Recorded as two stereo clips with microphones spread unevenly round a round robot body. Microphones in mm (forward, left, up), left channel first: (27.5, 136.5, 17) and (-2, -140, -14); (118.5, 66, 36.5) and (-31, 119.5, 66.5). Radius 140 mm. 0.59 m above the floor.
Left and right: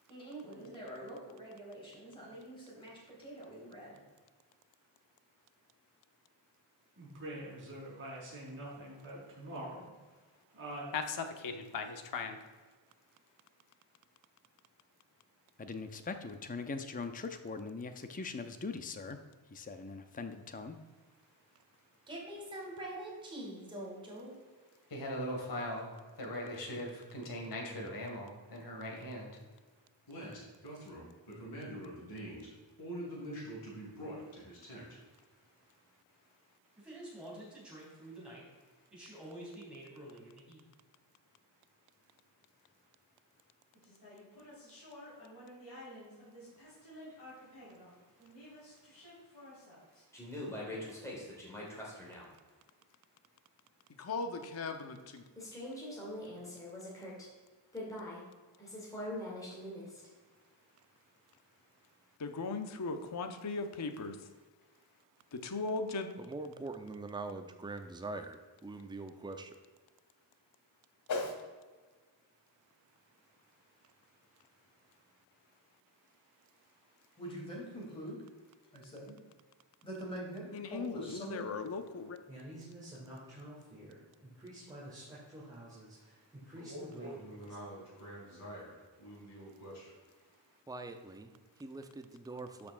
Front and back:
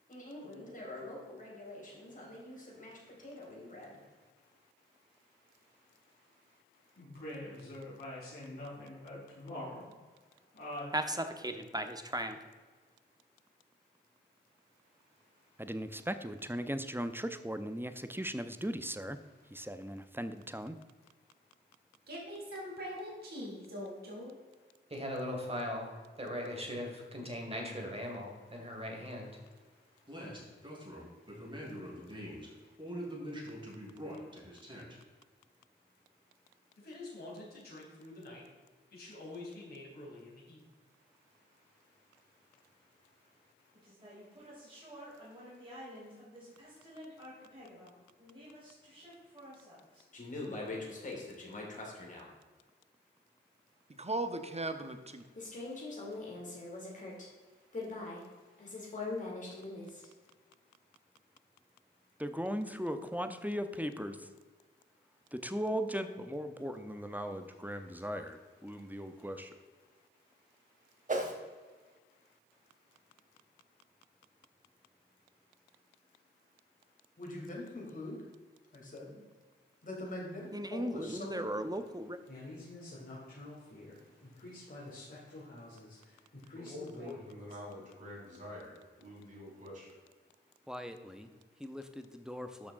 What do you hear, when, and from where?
0.1 s a woman speaking: 10° left, 4 m
7.0 s a woman speaking: 50° right, 4.5 m
10.9 s a man speaking: 90° left, 1.0 m
15.6 s a man speaking: 75° left, 0.6 m
22.1 s a woman speaking: 165° right, 2.5 m
24.9 s a man speaking: 105° left, 2.5 m
30.1 s a man speaking: 100° left, 4.5 m
36.8 s a man speaking: 10° right, 4 m
43.7 s a woman speaking: 100° left, 4 m
50.1 s a man speaking: straight ahead, 3 m
53.9 s a man speaking: 110° left, 0.9 m
55.4 s a woman speaking: 5° left, 2.5 m
62.2 s a man speaking: 70° left, 0.9 m
66.2 s a man speaking: 110° right, 0.6 m
71.1 s a whoosh: 120° left, 1.4 m
77.2 s a man speaking: 10° left, 3 m
80.5 s a woman speaking: 90° left, 0.7 m
82.3 s a man speaking: 20° right, 2.5 m
86.5 s a man speaking: 120° left, 4.5 m
90.7 s a man speaking: 85° right, 0.5 m